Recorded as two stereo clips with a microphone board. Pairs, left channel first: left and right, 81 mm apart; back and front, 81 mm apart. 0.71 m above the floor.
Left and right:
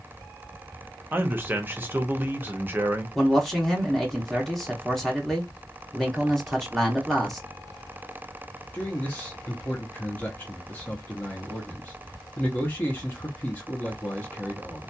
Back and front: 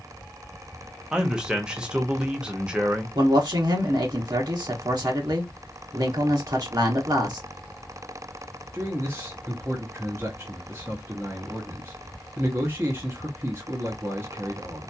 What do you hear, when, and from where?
1.1 s a man speaking: 65° right, 0.7 m
3.1 s a man speaking: 5° left, 0.8 m
8.7 s a man speaking: 40° left, 0.7 m